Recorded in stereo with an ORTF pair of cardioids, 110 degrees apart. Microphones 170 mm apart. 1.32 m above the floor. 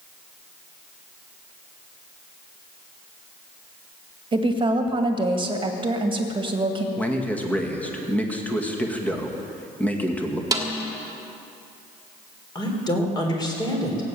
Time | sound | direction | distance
4.3 | a woman speaking | 30° right | 1.8 m
7.0 | a man speaking | 10° left | 2.0 m
10.5 | a snare drum | 25° right | 1.8 m
12.6 | a woman speaking | 25° left | 3.5 m